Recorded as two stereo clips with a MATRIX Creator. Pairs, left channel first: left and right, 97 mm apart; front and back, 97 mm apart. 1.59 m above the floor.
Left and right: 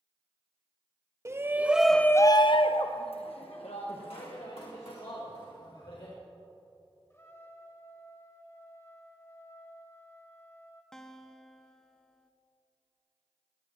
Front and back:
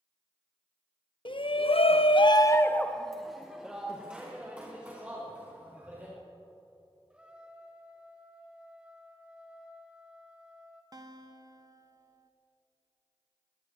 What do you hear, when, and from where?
1.2 s a shout: 30° right, 0.9 m; by 6.1 s 110° left, 3 m
7.1 s a trumpet: 115° left, 1.5 m
10.9 s a guitar: 175° left, 0.9 m